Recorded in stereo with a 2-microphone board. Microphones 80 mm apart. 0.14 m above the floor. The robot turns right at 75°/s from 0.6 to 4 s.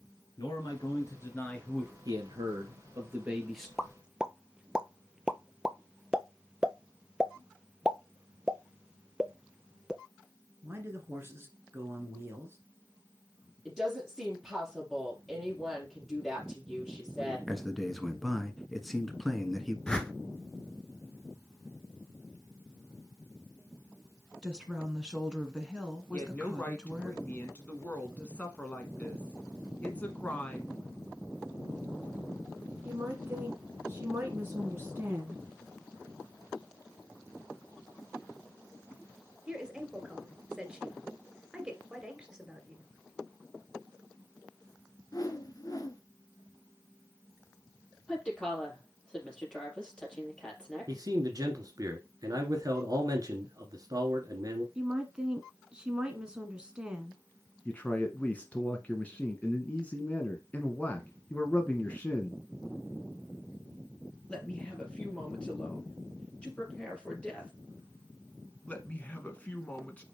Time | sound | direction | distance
0.4 | a man speaking | 90° left | 2.5 m
2.0 | a man speaking | 115° right | 3 m
3.8 | a pop | 5° left (ahead or behind) | 0.5 m
10.6 | a man speaking | 30° right (ahead or behind) | 1.9 m
13.7 | a woman speaking | 5° left (ahead or behind) | 3.5 m
17.5 | a man speaking | centre (ahead or behind) | 1.1 m
19.9 | a whoosh | 10° left (ahead or behind) | 0.7 m
24.4 | a woman speaking | 10° right (ahead or behind) | 1.7 m
26.1 | a woman speaking | 20° left (ahead or behind) | 1.4 m
32.9 | a woman speaking | 25° right (ahead or behind) | 1.5 m
39.5 | a woman speaking | 10° right (ahead or behind) | 1.9 m
45.1 | a whoosh | 50° left (ahead or behind) | 1.3 m
48.1 | a woman speaking | 10° left (ahead or behind) | 3.5 m
50.9 | a man speaking | 50° right (ahead or behind) | 1.6 m
54.8 | a woman speaking | 10° right (ahead or behind) | 1.1 m
57.6 | a man speaking | 20° left (ahead or behind) | 1.0 m
64.3 | a man speaking | 15° left (ahead or behind) | 3.5 m
68.7 | a man speaking | 20° left (ahead or behind) | 1.1 m